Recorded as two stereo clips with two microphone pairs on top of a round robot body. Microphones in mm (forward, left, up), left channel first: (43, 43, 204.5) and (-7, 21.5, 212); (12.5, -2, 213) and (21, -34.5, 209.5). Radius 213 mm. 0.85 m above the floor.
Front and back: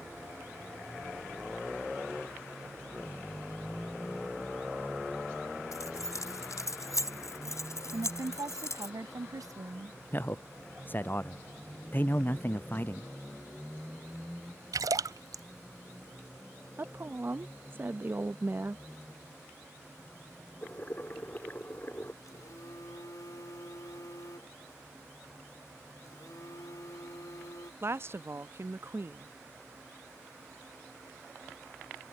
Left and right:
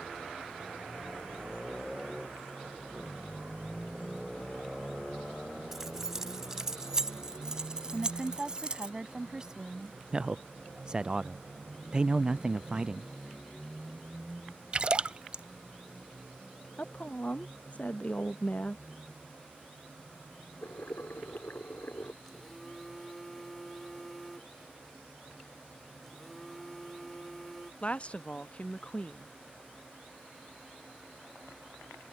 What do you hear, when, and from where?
5.7 s keys jangling: 5° left; by 8.9 s 10° right
7.9 s a woman speaking: 145° right
10.1 s a man speaking: 15° right
14.7 s a splash: 140° right
16.8 s a woman speaking: 150° left
20.6 s boiling: 80° left
22.2 s a phone buzzing: 20° left
27.8 s a woman speaking: 160° left